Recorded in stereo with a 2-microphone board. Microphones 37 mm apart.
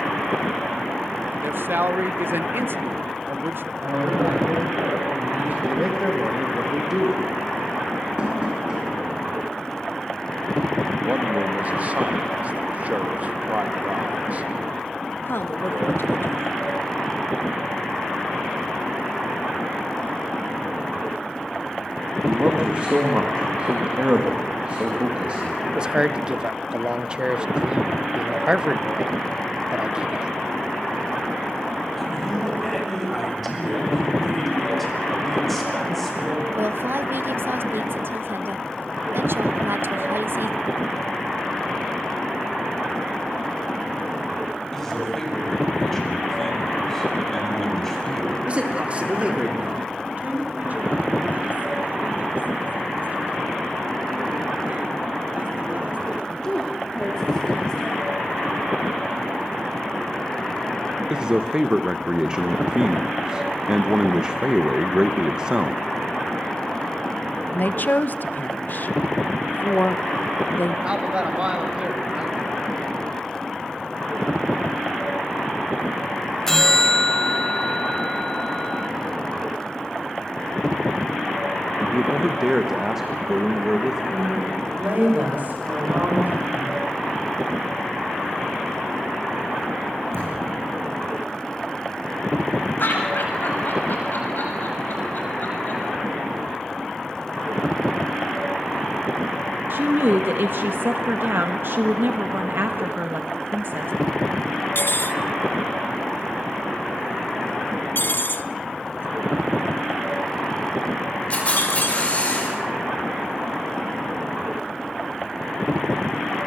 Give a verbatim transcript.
Their salary is an instrument of which the make their money what they do. One room is assigned as the sheriff's private office. Come, we'll go to the We love you so much, so terrible, so hopeless. It was hard to give up the long-cherished dream of being a Harvard boy, but I gave it up. Well, five medium-sized beets until tender, then chop them out to a highly seasoned. Is it possible they were not? This is a favorite recreation of the females, and one in which Fayaway greatly excelled. And they chose to perish, for they... Out about a mile here. If he had ever dared to ask if Bowen were with him. Lay thus for a long if she set her down, she would never run after her like a princess.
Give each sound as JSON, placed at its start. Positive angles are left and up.
{"t": 1.4, "sound": "a man speaking", "side_deg": -75, "distance_m": 0.6}
{"t": 3.8, "sound": "a man speaking", "side_deg": -55, "distance_m": 10.0}
{"t": 5.6, "sound": "a man speaking", "side_deg": -10, "distance_m": 1.8}
{"t": 8.2, "sound": "knocking", "side_deg": -25, "distance_m": 7.5}
{"t": 11.0, "sound": "a man speaking", "side_deg": -45, "distance_m": 1.4}
{"t": 15.3, "sound": "a woman speaking", "side_deg": 80, "distance_m": 1.8}
{"t": 22.3, "sound": "a man speaking", "side_deg": -35, "distance_m": 2.5}
{"t": 25.7, "sound": "a man speaking", "side_deg": -25, "distance_m": 0.9}
{"t": 32.0, "sound": "a man speaking", "side_deg": 5, "distance_m": 7.0}
{"t": 36.5, "sound": "a woman speaking", "side_deg": -80, "distance_m": 0.9}
{"t": 44.7, "sound": "a man speaking", "side_deg": 10, "distance_m": 6.5}
{"t": 48.5, "sound": "a man speaking", "side_deg": -35, "distance_m": 3.0}
{"t": 50.2, "sound": "a woman speaking", "side_deg": -45, "distance_m": 3.0}
{"t": 56.4, "sound": "a woman speaking", "side_deg": 20, "distance_m": 2.0}
{"t": 61.1, "sound": "a man speaking", "side_deg": -25, "distance_m": 0.7}
{"t": 67.5, "sound": "a woman speaking", "side_deg": 50, "distance_m": 1.0}
{"t": 70.8, "sound": "a man speaking", "side_deg": -30, "distance_m": 3.0}
{"t": 76.5, "sound": "a bell", "side_deg": 15, "distance_m": 1.5}
{"t": 81.8, "sound": "a man speaking", "side_deg": -10, "distance_m": 1.4}
{"t": 84.1, "sound": "a woman speaking", "side_deg": -50, "distance_m": 6.5}
{"t": 90.1, "sound": "a thud", "side_deg": -85, "distance_m": 8.5}
{"t": 92.8, "sound": "laughter", "side_deg": 60, "distance_m": 6.0}
{"t": 99.7, "sound": "a woman speaking", "side_deg": -70, "distance_m": 1.1}
{"t": 104.8, "sound": "cutlery clinking", "side_deg": 70, "distance_m": 1.1}
{"t": 111.3, "sound": "a camera shutter", "side_deg": 35, "distance_m": 5.5}